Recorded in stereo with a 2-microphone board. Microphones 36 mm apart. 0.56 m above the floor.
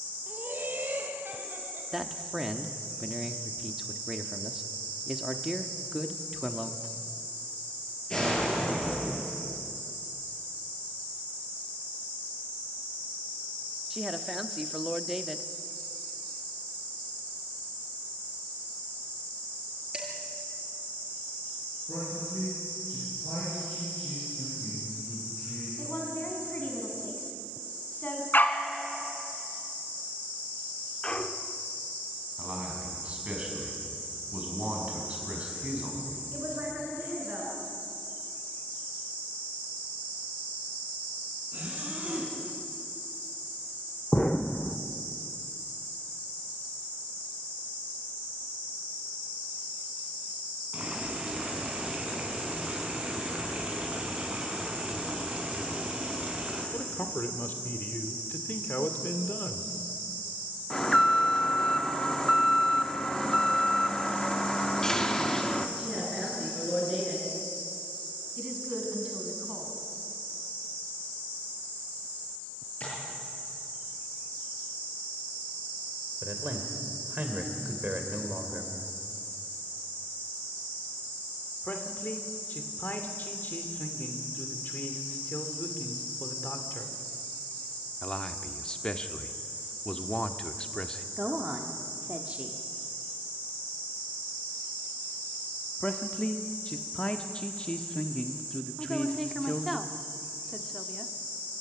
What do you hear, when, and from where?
0.3 s laughter: 55° right (ahead or behind), 2 m; by 1.8 s 70° right (ahead or behind), 4 m
1.9 s a man speaking: 15° right (ahead or behind), 1.0 m
8.1 s a door slam: 20° left (ahead or behind), 7.5 m
13.9 s a woman speaking: 10° right (ahead or behind), 0.7 m
19.9 s dishes clattering: 25° right (ahead or behind), 6.5 m
21.9 s a man speaking: 70° left (ahead or behind), 9.5 m
25.8 s a woman speaking: 50° left (ahead or behind), 4 m
28.3 s a dog barking: 50° left (ahead or behind), 1.6 m
31.0 s a clunk: 25° left (ahead or behind), 0.8 m
32.4 s a man speaking: 30° right (ahead or behind), 5 m
36.3 s a woman speaking: 55° right (ahead or behind), 7 m
41.5 s a zipper: 45° right (ahead or behind), 6 m
44.1 s an explosion: 20° left (ahead or behind), 0.6 m
50.7 s boiling: 30° right (ahead or behind), 5.5 m
56.7 s a man speaking: 55° left (ahead or behind), 1.5 m
60.7 s an alarm: 15° left (ahead or behind), 1.3 m
65.8 s a woman speaking: 5° right (ahead or behind), 8.5 m
68.4 s a woman speaking: 25° right (ahead or behind), 4 m
72.8 s tapping: 40° left (ahead or behind), 8.5 m
76.2 s a man speaking: 55° right (ahead or behind), 3 m
81.6 s a man speaking: 50° left (ahead or behind), 2 m
88.0 s a man speaking: 20° left (ahead or behind), 1.0 m
91.2 s a woman speaking: 35° right (ahead or behind), 1.1 m
95.8 s a man speaking: 25° left (ahead or behind), 1.0 m
98.8 s a woman speaking: centre (ahead or behind), 1.2 m